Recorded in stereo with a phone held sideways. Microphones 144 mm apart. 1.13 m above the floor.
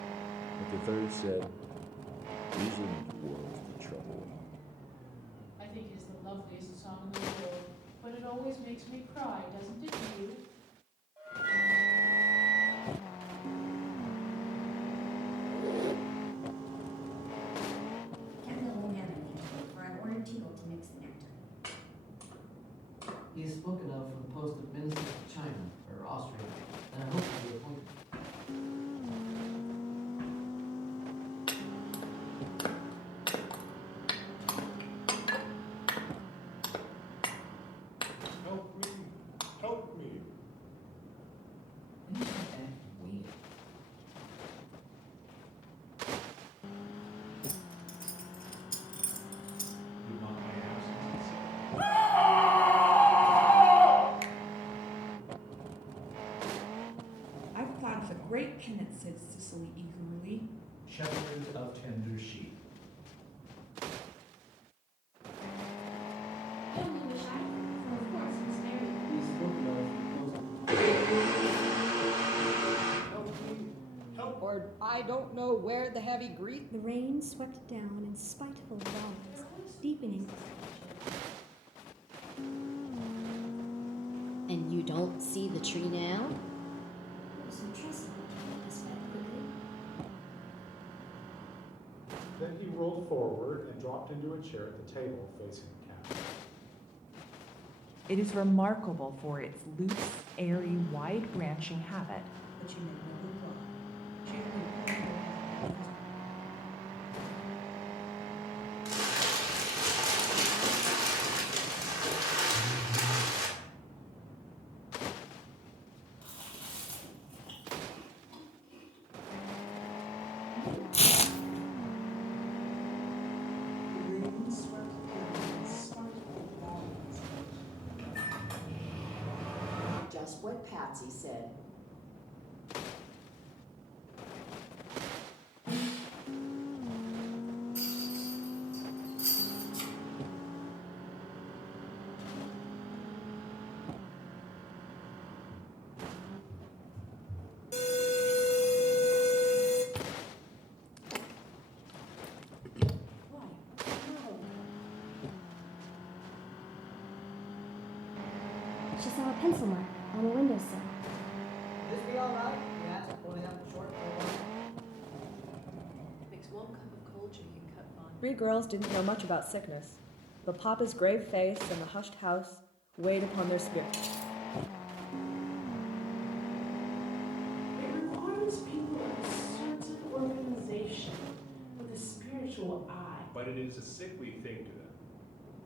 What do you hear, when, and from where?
0.6 s a man speaking: 20° right (ahead or behind), 0.5 m
5.6 s a woman speaking: 20° left (ahead or behind), 5.5 m
11.2 s a flute: 10° right (ahead or behind), 6 m
15.4 s a squeak: 25° right (ahead or behind), 0.6 m
18.4 s a woman speaking: centre (ahead or behind), 6 m
21.6 s chopping: 20° right (ahead or behind), 4 m
23.3 s a man speaking: 5° left (ahead or behind), 6.5 m
28.1 s a drawer: 15° left (ahead or behind), 6 m
31.5 s chopping: 35° left (ahead or behind), 1.0 m
38.4 s a man speaking: 45° left (ahead or behind), 2 m
42.1 s a man speaking: 10° left (ahead or behind), 6.5 m
47.4 s keys jangling: 80° left, 1.4 m
50.0 s a man speaking: 5° right (ahead or behind), 6.5 m
51.8 s a scream: 10° left (ahead or behind), 1.1 m
54.2 s a finger snap: 45° right (ahead or behind), 0.7 m
57.5 s a woman speaking: 60° right (ahead or behind), 1.7 m
60.9 s a man speaking: 25° left (ahead or behind), 4.5 m
66.7 s a woman speaking: 15° right (ahead or behind), 2.5 m
69.1 s a man speaking: 25° left (ahead or behind), 2.5 m
70.7 s a blender: 25° right (ahead or behind), 4 m
73.1 s a man speaking: 30° left (ahead or behind), 3 m
74.4 s a woman speaking: 40° right (ahead or behind), 0.8 m
76.7 s a woman speaking: 45° right (ahead or behind), 0.6 m
79.3 s a woman speaking: 10° left (ahead or behind), 4.5 m
84.5 s a woman speaking: 45° left (ahead or behind), 0.7 m
87.3 s a woman speaking: 20° right (ahead or behind), 4 m
92.4 s a man speaking: 25° left (ahead or behind), 3.5 m
98.1 s a woman speaking: 10° left (ahead or behind), 0.9 m
102.6 s a woman speaking: 85° left, 1.8 m
104.9 s a finger snap: 15° right (ahead or behind), 2.5 m
108.8 s crumpling: 25° right (ahead or behind), 3 m
112.5 s a phone buzzing: 5° right (ahead or behind), 3 m
116.2 s chewing: 10° left (ahead or behind), 5.5 m
120.9 s tearing paper: 45° left (ahead or behind), 0.6 m
123.9 s a woman speaking: 20° left (ahead or behind), 6.5 m
126.6 s a microwave: 5° left (ahead or behind), 4.5 m
130.1 s a woman speaking: 25° right (ahead or behind), 3 m
135.7 s a snare drum: 10° left (ahead or behind), 3.5 m
137.8 s a rattle: 15° right (ahead or behind), 5.5 m
139.7 s a thud: 30° left (ahead or behind), 2.5 m
145.5 s a cupboard door: 5° left (ahead or behind), 6.5 m
147.7 s an alarm: 50° left (ahead or behind), 1.3 m
149.9 s chewing: 5° left (ahead or behind), 0.8 m
153.3 s a woman speaking: 15° left (ahead or behind), 3.5 m
159.0 s a woman speaking: 10° right (ahead or behind), 0.5 m
161.8 s a man speaking: 10° right (ahead or behind), 3.5 m
166.3 s a woman speaking: 5° right (ahead or behind), 3 m
168.2 s a woman speaking: 45° left (ahead or behind), 0.6 m
173.9 s cutlery clinking: 50° left (ahead or behind), 1.4 m
177.8 s a woman speaking: 15° left (ahead or behind), 5 m
183.3 s a man speaking: 15° left (ahead or behind), 3 m